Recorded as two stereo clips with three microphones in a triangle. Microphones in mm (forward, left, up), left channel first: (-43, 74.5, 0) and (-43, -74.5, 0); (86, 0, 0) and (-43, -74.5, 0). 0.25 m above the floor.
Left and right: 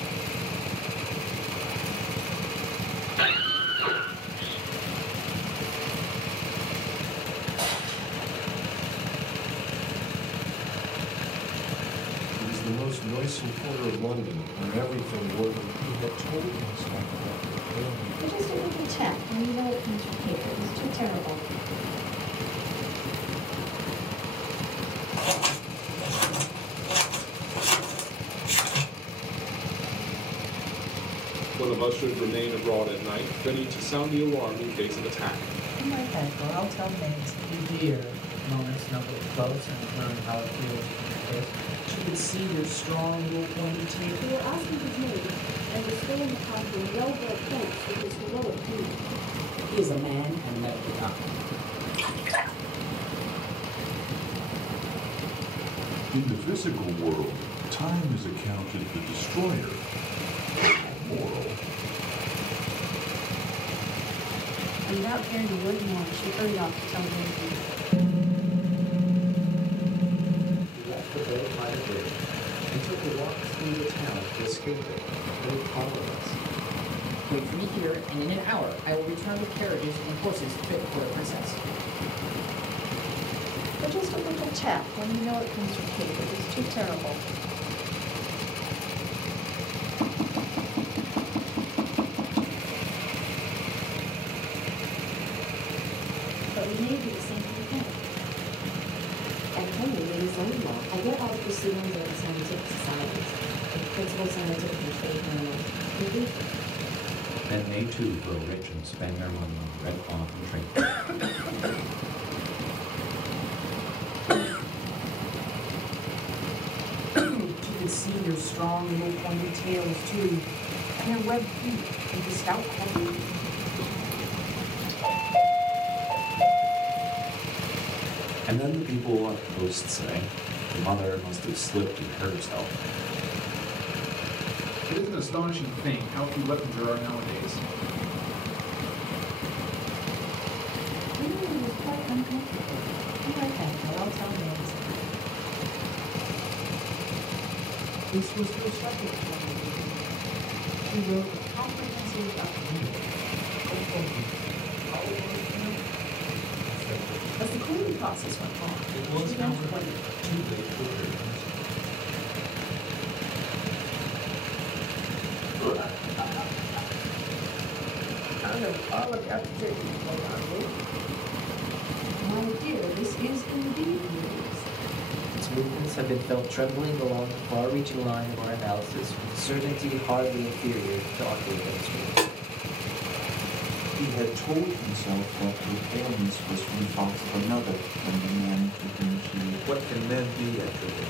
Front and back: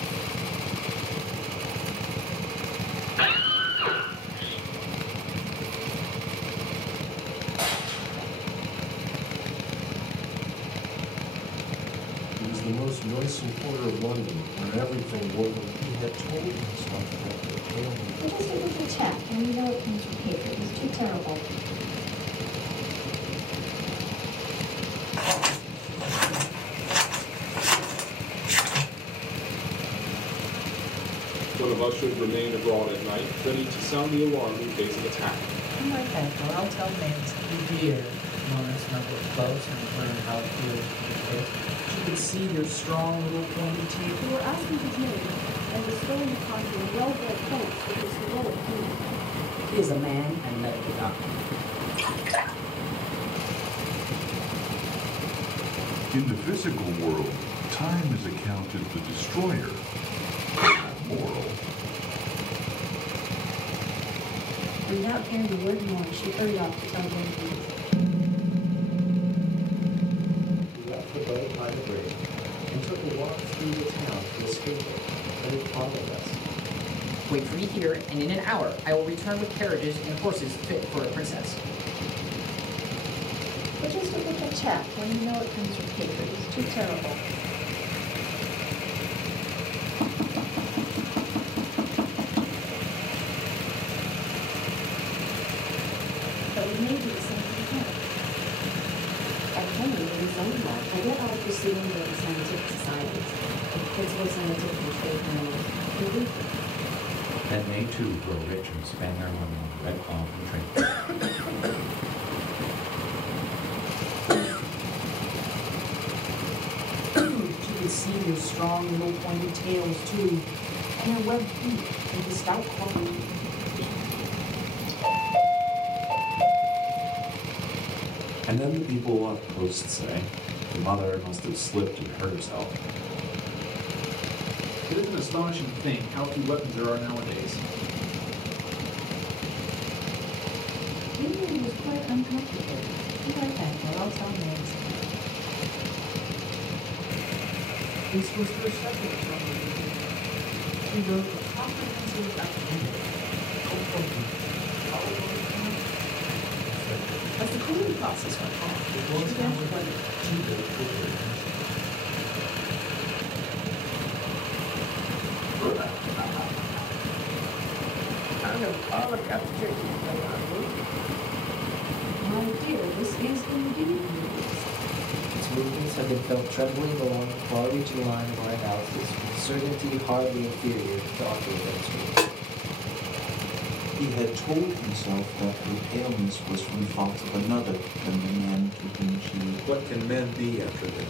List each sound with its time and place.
3.1 s a scream: 135° left, 3 m
7.6 s a gunshot: 120° right, 1.1 m
12.4 s a man speaking: straight ahead, 1.4 m
15.8 s a man speaking: 110° right, 2.5 m
18.2 s a woman speaking: 115° right, 2.5 m
25.2 s scissors: 125° left, 1.1 m
31.6 s a man speaking: straight behind, 2.5 m
35.8 s a woman speaking: 110° left, 0.9 m
37.5 s a man speaking: 130° left, 1.5 m
41.9 s a woman speaking: 130° left, 2.5 m
44.2 s a woman speaking: 140° left, 2.5 m
49.7 s a man speaking: 85° right, 1.2 m
51.9 s dripping: 170° right, 2.5 m
56.1 s a man speaking: 75° right, 1.4 m
60.6 s a zipper: 75° right, 0.8 m
64.8 s a woman speaking: 45° left, 1.7 m
67.9 s typing on a keyboard: 175° right, 1.6 m
70.7 s a man speaking: straight behind, 2.5 m
77.3 s a man speaking: 85° right, 1.3 m
83.8 s a woman speaking: straight behind, 1.1 m
90.0 s tapping: 130° right, 1.7 m
96.5 s a woman speaking: 90° left, 1.5 m
99.5 s a woman speaking: 110° left, 1.3 m
100.9 s a woman speaking: 140° right, 2 m
107.5 s a man speaking: 85° left, 1.6 m
110.8 s a cough: 25° left, 1.0 m
117.6 s a woman speaking: 45° left, 1.4 m
123.0 s chewing: 170° left, 0.9 m
125.0 s a chime: 150° right, 2.0 m
128.5 s a man speaking: 175° right, 1.7 m
134.9 s a man speaking: 170° right, 2.5 m
141.2 s a woman speaking: 160° right, 3 m
143.2 s a woman speaking: 15° left, 1.0 m
148.1 s a woman speaking: 100° left, 2 m
152.6 s a man speaking: 55° right, 1.5 m
157.4 s a woman speaking: 140° left, 1.0 m
158.9 s a man speaking: 150° left, 3 m
165.6 s laughter: 125° left, 2.5 m
168.4 s a man speaking: 55° right, 1.4 m
172.2 s a woman speaking: 115° right, 2.0 m
175.3 s a man speaking: 175° right, 1.4 m
182.2 s a snare drum: 90° right, 1.1 m
184.0 s a man speaking: 155° right, 2 m
189.7 s a man speaking: 165° right, 2.5 m